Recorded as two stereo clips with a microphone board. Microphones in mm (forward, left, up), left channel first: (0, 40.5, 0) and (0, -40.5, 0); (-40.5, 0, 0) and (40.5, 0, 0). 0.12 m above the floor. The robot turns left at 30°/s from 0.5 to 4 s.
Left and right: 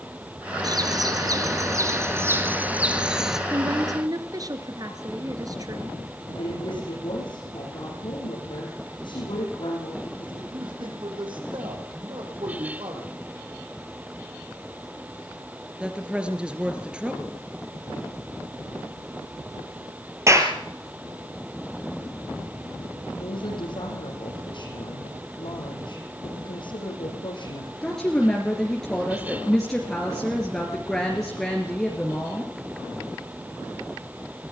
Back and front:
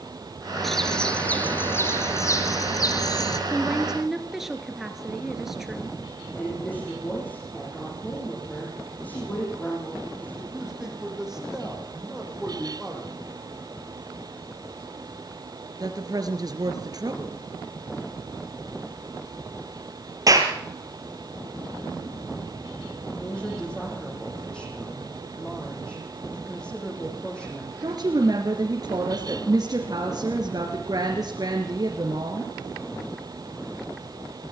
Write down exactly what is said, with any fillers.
Combine to an official capacity, it is true. In his voice, I got home with her. Sweet Randall, you think for yourself, not for the other. That the present is worth the trouble. Don't you remember that he told us that Mister Palliser is about the grandest grandee of them all?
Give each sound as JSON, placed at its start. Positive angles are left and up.
{"t": 0.6, "sound": "a bird", "azimuth_deg": -95, "distance_m": 1.8}
{"t": 3.5, "sound": "a woman speaking", "azimuth_deg": -70, "distance_m": 1.9}
{"t": 6.3, "sound": "a woman speaking", "azimuth_deg": 110, "distance_m": 8.0}
{"t": 10.5, "sound": "a man speaking", "azimuth_deg": -85, "distance_m": 6.5}
{"t": 15.8, "sound": "a woman speaking", "azimuth_deg": -15, "distance_m": 2.0}
{"t": 20.3, "sound": "a clap", "azimuth_deg": -40, "distance_m": 3.0}
{"t": 23.2, "sound": "a woman speaking", "azimuth_deg": 100, "distance_m": 6.0}
{"t": 27.8, "sound": "a woman speaking", "azimuth_deg": 5, "distance_m": 2.5}